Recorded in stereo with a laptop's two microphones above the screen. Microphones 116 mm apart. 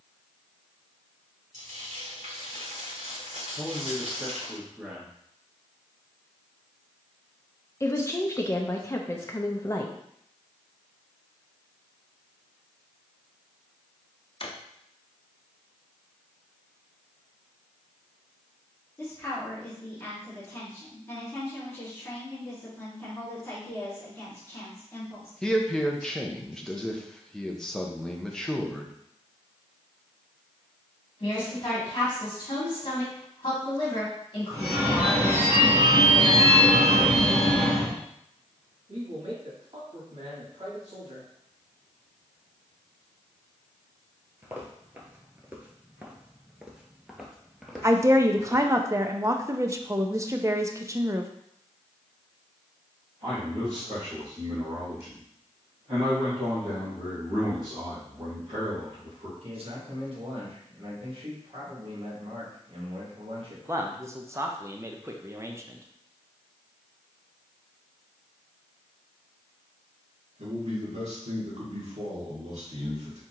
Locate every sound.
1.5 s frying: 80° right, 1.6 m
3.6 s a man speaking: 5° right (ahead or behind), 1.2 m
7.8 s a woman speaking: 25° left (ahead or behind), 0.6 m
14.4 s a drawer: 50° left (ahead or behind), 0.5 m
19.0 s a woman speaking: 20° left (ahead or behind), 1.7 m
25.4 s a man speaking: 5° left (ahead or behind), 0.5 m
31.2 s a woman speaking: 45° left (ahead or behind), 2.5 m
34.5 s a phone ringing: 30° right (ahead or behind), 2.5 m
38.9 s a man speaking: 65° right (ahead or behind), 2.5 m
44.4 s footsteps: 15° right (ahead or behind), 1.2 m; by 48.7 s 5° left (ahead or behind), 1.6 m
47.8 s a woman speaking: 25° right (ahead or behind), 0.5 m
53.2 s a man speaking: 40° right (ahead or behind), 1.7 m
59.4 s a man speaking: 55° right (ahead or behind), 1.4 m
63.7 s a man speaking: 25° right (ahead or behind), 0.6 m
70.4 s a man speaking: 70° right (ahead or behind), 2 m